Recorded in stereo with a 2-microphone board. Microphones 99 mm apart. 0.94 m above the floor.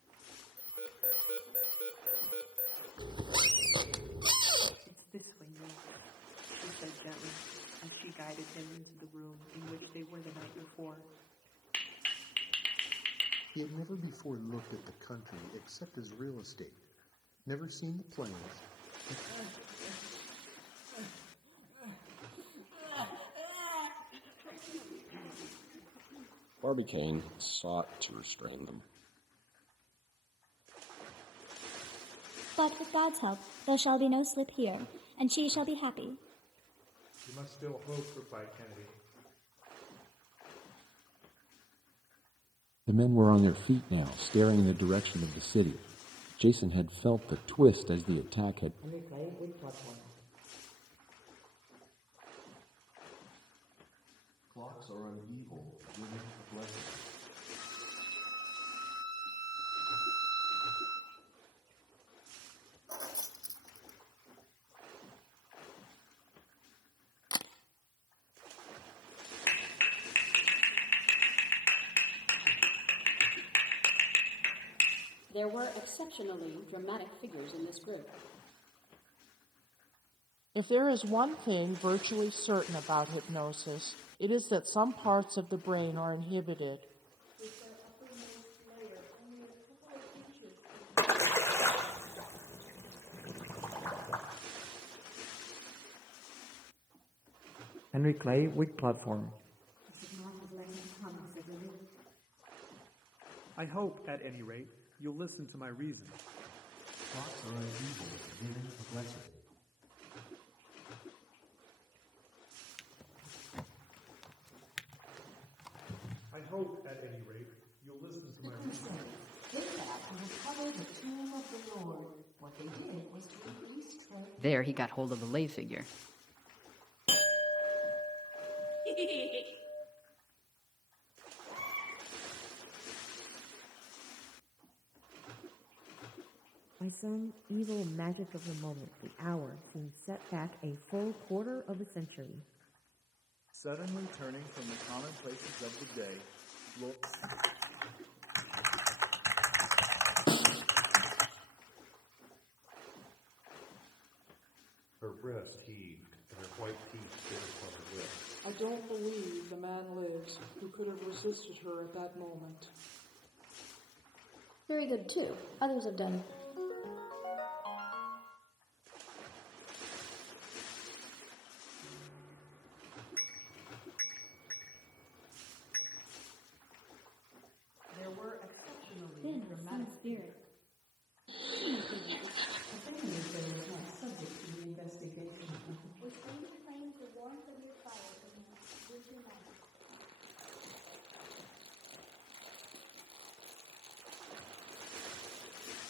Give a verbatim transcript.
It's this way, Neil, she said gently, as she guided him into the room in which they were the night before. He had never before looked at the country except as real estate, never seen the plains. Barbicane sought to restrain them. But with God's help, there shall be no slip here, and she shall be happy. You must still hope, replied Kennedy. The men were on their feet now, staring in the direction of the city. Jason had felt the twist as the attack had... Clocks are an evil, women a blessing. There were exceptionally dramatic figures in this group. If there is one thing virtually certain about hypnosis, it is that some parts of the brain are inhibited. Henry Clay, Whig platform. I hope, at any rate, you'll listen to my reason. Thoughts are evil, women a blessing. I hope, at any rate, you'll listen to my reason. With that, we recovered the tomb of the Lord. What they did was to increase trade. There he got hold of the lay figure. By some evil magic of the moment, the hour seemed set back a full quarter of a century. Suddenly turning from the commonplaces of the day, look. Her breast heaved, and her white teeth bit upon her lips. I don't believe the man lives who could have resisted her at that moment. Very good, too. Others have done. Spirit.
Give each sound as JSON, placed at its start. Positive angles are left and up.
{"t": 0.6, "sound": "an alarm", "side_deg": 15, "distance_m": 3.0}
{"t": 3.0, "sound": "a squeak", "side_deg": -50, "distance_m": 0.8}
{"t": 4.9, "sound": "a woman speaking", "side_deg": 20, "distance_m": 2.5}
{"t": 11.7, "sound": "a clap", "side_deg": 10, "distance_m": 1.7}
{"t": 13.6, "sound": "a man speaking", "side_deg": 40, "distance_m": 1.4}
{"t": 19.3, "sound": "crying", "side_deg": -65, "distance_m": 2.5}
{"t": 24.0, "sound": "throat clearing", "side_deg": 15, "distance_m": 8.0}
{"t": 26.6, "sound": "a man speaking", "side_deg": -70, "distance_m": 0.8}
{"t": 32.6, "sound": "a woman speaking", "side_deg": -75, "distance_m": 0.9}
{"t": 37.3, "sound": "a man speaking", "side_deg": 5, "distance_m": 2.5}
{"t": 42.9, "sound": "a man speaking", "side_deg": -65, "distance_m": 0.5}
{"t": 48.8, "sound": "a man speaking", "side_deg": -80, "distance_m": 3.0}
{"t": 54.5, "sound": "a man speaking", "side_deg": 45, "distance_m": 6.0}
{"t": 57.6, "sound": "a violin", "side_deg": -40, "distance_m": 2.5}
{"t": 62.9, "sound": "keys jangling", "side_deg": -40, "distance_m": 0.9}
{"t": 67.3, "sound": "a camera shutter", "side_deg": 45, "distance_m": 0.6}
{"t": 69.5, "sound": "a clap", "side_deg": 25, "distance_m": 3.0}
{"t": 75.3, "sound": "a woman speaking", "side_deg": 65, "distance_m": 3.0}
{"t": 80.5, "sound": "a woman speaking", "side_deg": -55, "distance_m": 0.7}
{"t": 87.4, "sound": "a woman speaking", "side_deg": -85, "distance_m": 4.5}
{"t": 91.0, "sound": "a splash", "side_deg": 30, "distance_m": 4.0}
{"t": 97.9, "sound": "a man speaking", "side_deg": -20, "distance_m": 0.8}
{"t": 99.9, "sound": "a woman speaking", "side_deg": -30, "distance_m": 9.5}
{"t": 103.6, "sound": "a man speaking", "side_deg": -25, "distance_m": 1.1}
{"t": 107.1, "sound": "a man speaking", "side_deg": 0, "distance_m": 9.5}
{"t": 112.8, "sound": "a drawer", "side_deg": 5, "distance_m": 0.9}
{"t": 116.3, "sound": "a man speaking", "side_deg": -30, "distance_m": 4.5}
{"t": 118.4, "sound": "a woman speaking", "side_deg": -45, "distance_m": 8.5}
{"t": 124.4, "sound": "a man speaking", "side_deg": 5, "distance_m": 0.7}
{"t": 127.1, "sound": "a clink", "side_deg": 75, "distance_m": 0.9}
{"t": 128.8, "sound": "a giggle", "side_deg": 5, "distance_m": 8.5}
{"t": 131.4, "sound": "a baby crying", "side_deg": -85, "distance_m": 9.5}
{"t": 136.8, "sound": "a woman speaking", "side_deg": -20, "distance_m": 0.9}
{"t": 143.5, "sound": "a man speaking", "side_deg": -25, "distance_m": 1.5}
{"t": 147.0, "sound": "typing on a keyboard", "side_deg": -30, "distance_m": 0.9}
{"t": 150.3, "sound": "a snare drum", "side_deg": 55, "distance_m": 1.4}
{"t": 155.0, "sound": "a man speaking", "side_deg": 20, "distance_m": 4.0}
{"t": 158.4, "sound": "a woman speaking", "side_deg": -70, "distance_m": 3.0}
{"t": 164.7, "sound": "a woman speaking", "side_deg": 45, "distance_m": 2.0}
{"t": 166.3, "sound": "a ringtone", "side_deg": 60, "distance_m": 2.5}
{"t": 171.8, "sound": "a bicycle bell", "side_deg": 20, "distance_m": 8.5}
{"t": 177.9, "sound": "a woman speaking", "side_deg": 15, "distance_m": 8.0}
{"t": 179.2, "sound": "a woman speaking", "side_deg": -70, "distance_m": 2.0}
{"t": 181.3, "sound": "laughter", "side_deg": -60, "distance_m": 1.6}
{"t": 182.7, "sound": "a woman speaking", "side_deg": -35, "distance_m": 6.5}
{"t": 186.0, "sound": "a woman speaking", "side_deg": -60, "distance_m": 7.0}
{"t": 189.6, "sound": "crumpling", "side_deg": -75, "distance_m": 4.5}